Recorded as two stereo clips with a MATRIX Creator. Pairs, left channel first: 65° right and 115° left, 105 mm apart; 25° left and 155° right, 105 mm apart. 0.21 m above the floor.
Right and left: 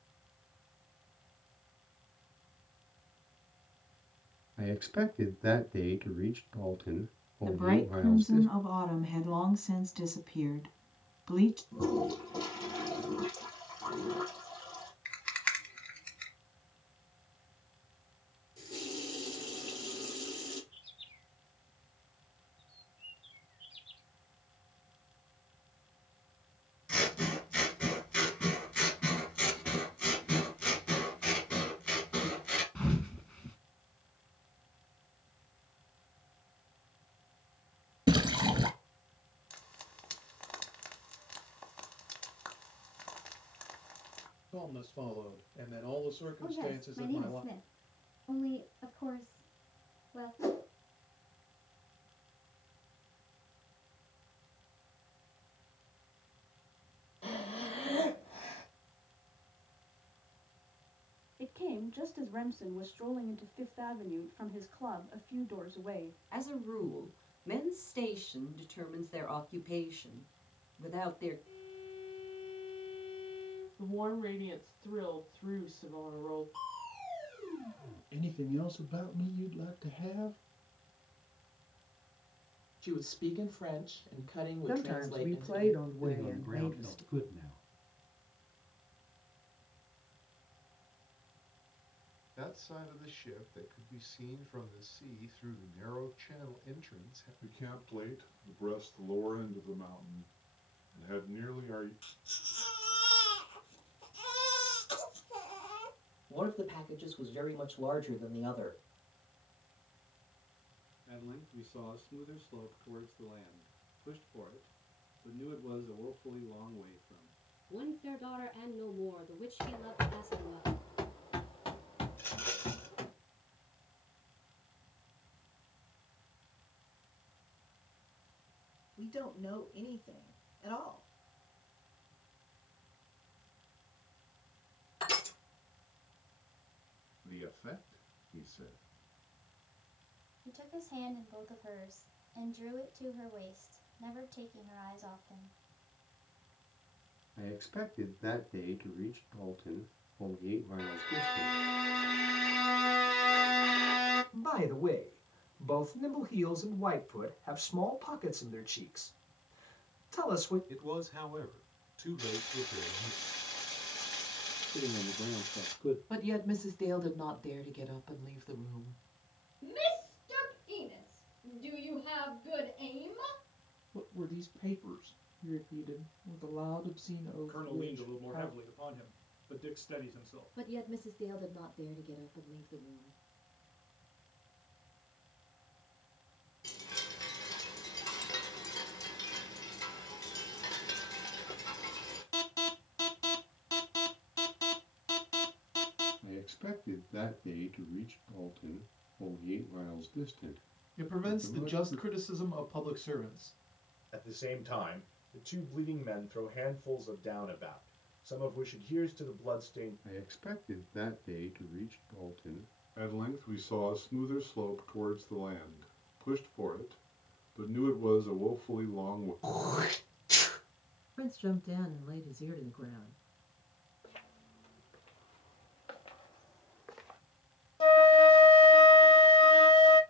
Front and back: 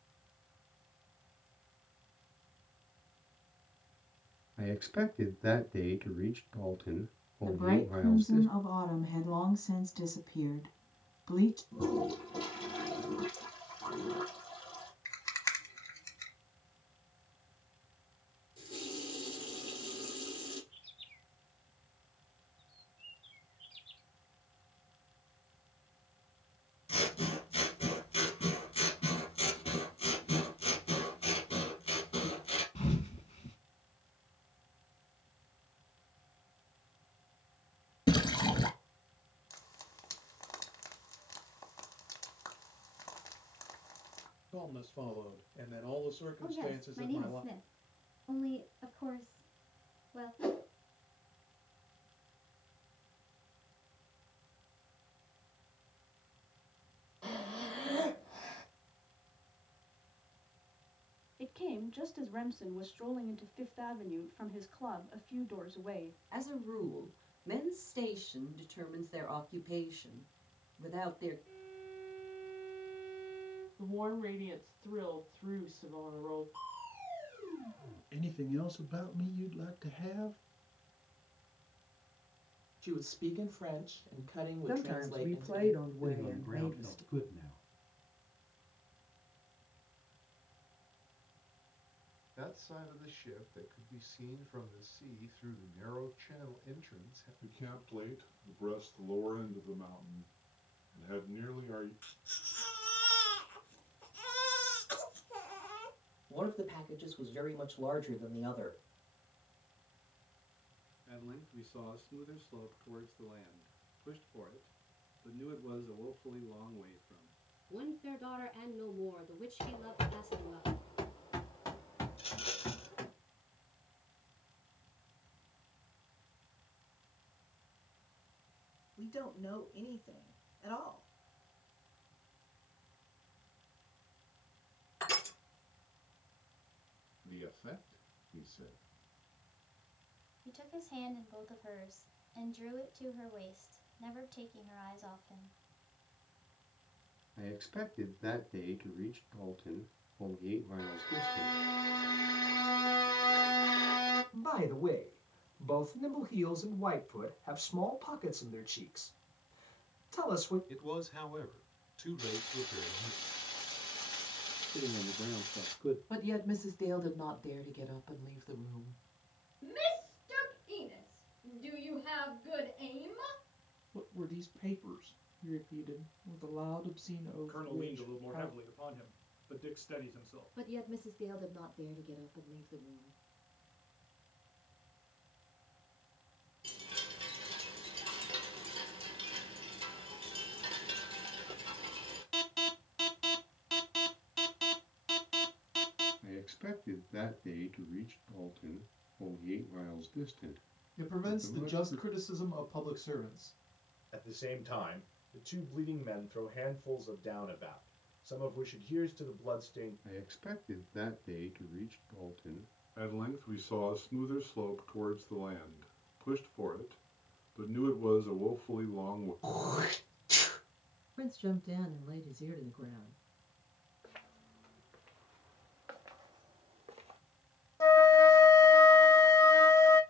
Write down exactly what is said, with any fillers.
I expected that day to reach Dalton The only bright miles crimson dis- of autumn had long since disappeared. Bleached calmness followed, and then all the circumstances oh, yes, my of my life. Smith. Only, of course, well. It came just as Remsen was strolling into Fifth Avenue from his club a few doors away. As a rule, men's station determines their occupation. Without their... The warm radiance thrilled through Savonarola. Anything else about me you'd like to have? She would speak in French, and cutting would Sometimes translate we played on the way and the ground felt st- good now. That side of the ship that could be seen from the sea through the narrow channel entrance. The camp plate abreast the lower end of the mountain and had nearly our... One of the packages was very much larger than the other. At length we saw a smoother slope towards the land, pushed for it, but knew it was a woefully long way from. One fair daughter and no more, the which he loved as he loved. We don't know anything at all. The effect, he said. He took his hand in both of hers and drew it to her waist, never taking her eyes off him. I expected that day to reach Dalton, only eight miles distant. By the way, both Nimbleheels and Whitefoot have small pockets in their cheeks. Tell us what... It was, however, too late to repair him. Sitting on the ground felt good. But yet Missus Dale did not dare to get up and leave the room. Mister Penis, do you have good aim? What were these papers? He repeated, with a loud, obscene oath. Colonel leaned a little more how... heavily upon him, but Dick steadied himself. But yet Missus Dale did not dare to get up and leave the room. I expected that day to reach Dalton, only eight miles distant. It prevents the just criticism of public servants. At the same time, the two bleeding men throw handfuls of down about, some of which adheres to the bloodstain. I expected that day to reach Dalton. At length we saw a smoother slope towards the land, pushed for it, but knew it was a woefully long way. Prince jumped down and laid his ear to the ground.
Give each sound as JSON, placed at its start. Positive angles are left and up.
{"t": 4.6, "sound": "a man speaking", "azimuth_deg": 160, "distance_m": 1.0}
{"t": 7.5, "sound": "a woman speaking", "azimuth_deg": 30, "distance_m": 1.5}
{"t": 11.7, "sound": "a toilet flushing", "azimuth_deg": -15, "distance_m": 3.0}
{"t": 15.1, "sound": "a rattle", "azimuth_deg": 0, "distance_m": 1.0}
{"t": 18.6, "sound": "a running tap", "azimuth_deg": -20, "distance_m": 2.5}
{"t": 20.7, "sound": "a bird", "azimuth_deg": -60, "distance_m": 4.0}
{"t": 26.9, "sound": "scissors", "azimuth_deg": 10, "distance_m": 1.5}
{"t": 32.8, "sound": "a thud", "azimuth_deg": 10, "distance_m": 1.4}
{"t": 38.1, "sound": "a splash", "azimuth_deg": 70, "distance_m": 0.7}
{"t": 39.5, "sound": "frying", "azimuth_deg": 0, "distance_m": 1.0}
{"t": 44.5, "sound": "a man speaking", "azimuth_deg": -30, "distance_m": 3.5}
{"t": 46.4, "sound": "a woman speaking", "azimuth_deg": -80, "distance_m": 1.7}
{"t": 50.4, "sound": "a whoosh", "azimuth_deg": -45, "distance_m": 1.4}
{"t": 57.2, "sound": "breathing", "azimuth_deg": -60, "distance_m": 2.5}
{"t": 61.4, "sound": "a woman speaking", "azimuth_deg": 130, "distance_m": 1.1}
{"t": 66.3, "sound": "a woman speaking", "azimuth_deg": -120, "distance_m": 2.0}
{"t": 71.5, "sound": "a violin", "azimuth_deg": -60, "distance_m": 2.5}
{"t": 73.8, "sound": "a woman speaking", "azimuth_deg": -90, "distance_m": 1.7}
{"t": 76.5, "sound": "crushing", "azimuth_deg": -155, "distance_m": 1.0}
{"t": 78.1, "sound": "a man speaking", "azimuth_deg": -70, "distance_m": 2.0}
{"t": 82.8, "sound": "a woman speaking", "azimuth_deg": -105, "distance_m": 2.5}
{"t": 84.7, "sound": "a woman speaking", "azimuth_deg": -125, "distance_m": 1.0}
{"t": 86.0, "sound": "a man speaking", "azimuth_deg": 60, "distance_m": 1.7}
{"t": 92.4, "sound": "a man speaking", "azimuth_deg": -140, "distance_m": 1.4}
{"t": 97.4, "sound": "a man speaking", "azimuth_deg": -25, "distance_m": 3.5}
{"t": 102.0, "sound": "a baby crying", "azimuth_deg": -50, "distance_m": 1.5}
{"t": 106.3, "sound": "a man speaking", "azimuth_deg": -45, "distance_m": 3.5}
{"t": 111.1, "sound": "a man speaking", "azimuth_deg": -55, "distance_m": 3.0}
{"t": 117.7, "sound": "a woman speaking", "azimuth_deg": -60, "distance_m": 4.0}
{"t": 119.6, "sound": "running footsteps", "azimuth_deg": 15, "distance_m": 1.1}
{"t": 122.1, "sound": "a rattle", "azimuth_deg": 0, "distance_m": 0.7}
{"t": 129.0, "sound": "a man speaking", "azimuth_deg": -40, "distance_m": 2.5}
{"t": 135.0, "sound": "crushing", "azimuth_deg": -40, "distance_m": 3.5}
{"t": 137.2, "sound": "a man speaking", "azimuth_deg": -10, "distance_m": 3.0}
{"t": 140.4, "sound": "a woman speaking", "azimuth_deg": 120, "distance_m": 1.6}
{"t": 147.4, "sound": "a man speaking", "azimuth_deg": -95, "distance_m": 1.7}
{"t": 150.8, "sound": "a violin", "azimuth_deg": 15, "distance_m": 1.0}
{"t": 154.3, "sound": "a man speaking", "azimuth_deg": -20, "distance_m": 1.9}
{"t": 160.7, "sound": "a man speaking", "azimuth_deg": 95, "distance_m": 1.1}
{"t": 162.2, "sound": "frying", "azimuth_deg": -20, "distance_m": 3.0}
{"t": 164.7, "sound": "a man speaking", "azimuth_deg": -60, "distance_m": 3.0}
{"t": 166.1, "sound": "a woman speaking", "azimuth_deg": 0, "distance_m": 1.5}
{"t": 169.6, "sound": "a shout", "azimuth_deg": -70, "distance_m": 3.0}
{"t": 173.9, "sound": "a woman speaking", "azimuth_deg": -75, "distance_m": 1.4}
{"t": 177.5, "sound": "a man speaking", "azimuth_deg": -50, "distance_m": 2.0}
{"t": 180.6, "sound": "a woman speaking", "azimuth_deg": -80, "distance_m": 2.5}
{"t": 186.6, "sound": "a chime", "azimuth_deg": -125, "distance_m": 1.2}
{"t": 192.3, "sound": "an alarm", "azimuth_deg": -65, "distance_m": 1.8}
{"t": 196.2, "sound": "a man speaking", "azimuth_deg": -75, "distance_m": 3.5}
{"t": 201.0, "sound": "a man speaking", "azimuth_deg": 5, "distance_m": 1.6}
{"t": 204.1, "sound": "a man speaking", "azimuth_deg": -25, "distance_m": 3.5}
{"t": 210.0, "sound": "a man speaking", "azimuth_deg": -105, "distance_m": 1.0}
{"t": 213.0, "sound": "a man speaking", "azimuth_deg": -45, "distance_m": 2.0}
{"t": 219.4, "sound": "throat clearing", "azimuth_deg": -25, "distance_m": 2.5}
{"t": 221.2, "sound": "a woman speaking", "azimuth_deg": -125, "distance_m": 2.5}
{"t": 224.0, "sound": "footsteps", "azimuth_deg": -70, "distance_m": 3.0}
{"t": 227.8, "sound": "a flute", "azimuth_deg": -40, "distance_m": 0.6}